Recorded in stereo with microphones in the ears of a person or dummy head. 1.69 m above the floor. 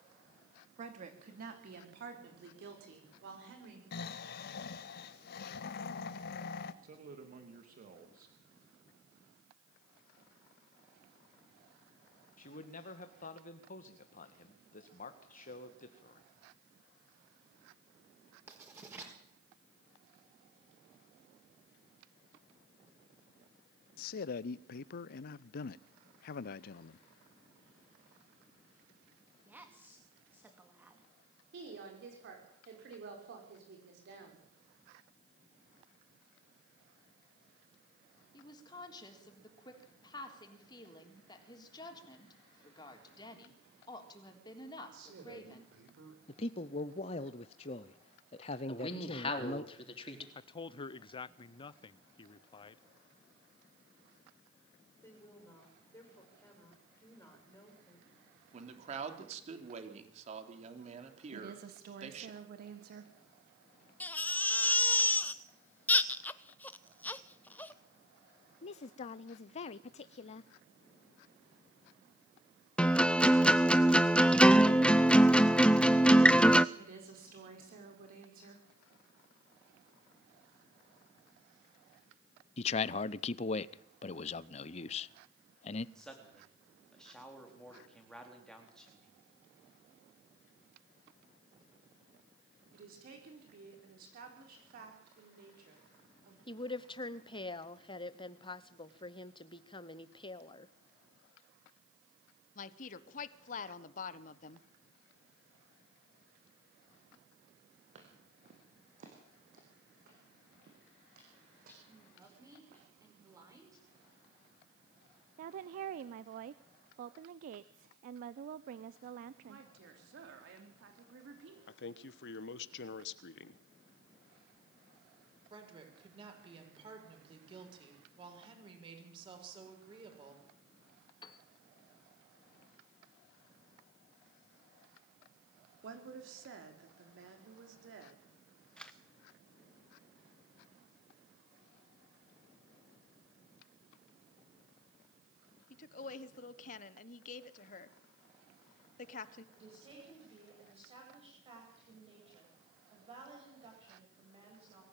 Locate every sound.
0.8 s a woman speaking: 35° right (ahead or behind), 3 m; by 3.8 s 75° right (ahead or behind), 6.5 m
3.9 s snoring: 60° left (ahead or behind), 1.1 m
6.8 s a man speaking: 50° right (ahead or behind), 2.5 m
12.4 s a man speaking: 45° left (ahead or behind), 2 m
18.5 s writing: 15° right (ahead or behind), 5 m
24.0 s a man speaking: 60° left (ahead or behind), 0.6 m
29.4 s a woman speaking: 10° right (ahead or behind), 3 m
31.5 s a woman speaking: 70° right (ahead or behind), 6 m
38.3 s a woman speaking: 25° left (ahead or behind), 4 m
44.9 s a man speaking: 80° right, 6 m
46.3 s a man speaking: 35° left (ahead or behind), 0.7 m
48.7 s a man speaking: 35° left (ahead or behind), 3.5 m
50.4 s a man speaking: 30° left (ahead or behind), 0.6 m
55.0 s a woman speaking: 15° left (ahead or behind), 7 m
58.5 s a man speaking: 40° right (ahead or behind), 3.5 m
61.3 s a woman speaking: 60° right (ahead or behind), 1.6 m
64.0 s a baby crying: 10° left (ahead or behind), 0.9 m
68.6 s a woman speaking: 45° left (ahead or behind), 0.5 m
72.8 s a guitar: 10° left (ahead or behind), 0.6 m
76.8 s a woman speaking: 50° right (ahead or behind), 5.5 m
82.6 s a man speaking: 40° left (ahead or behind), 0.8 m
86.0 s a man speaking: 5° left (ahead or behind), 4 m
92.7 s a woman speaking: 50° right (ahead or behind), 4.5 m
96.5 s a woman speaking: 30° left (ahead or behind), 0.9 m
102.5 s a woman speaking: 50° left (ahead or behind), 1.1 m
108.0 s footsteps: 45° right (ahead or behind), 4 m; by 112.8 s 55° right (ahead or behind), 7.5 m
111.9 s a woman speaking: 20° right (ahead or behind), 6.5 m
115.4 s a woman speaking: 50° right (ahead or behind), 0.6 m
119.5 s a woman speaking: 75° right (ahead or behind), 3.5 m
121.7 s a man speaking: 70° left (ahead or behind), 1.1 m
125.5 s a woman speaking: 30° right (ahead or behind), 6 m
131.2 s a piano: 25° left (ahead or behind), 1.9 m
135.8 s a woman speaking: 85° right, 4 m
138.8 s a camera shutter: 5° left (ahead or behind), 1.2 m
145.7 s a woman speaking: 50° left (ahead or behind), 1.3 m
149.6 s a woman speaking: 30° right (ahead or behind), 9.5 m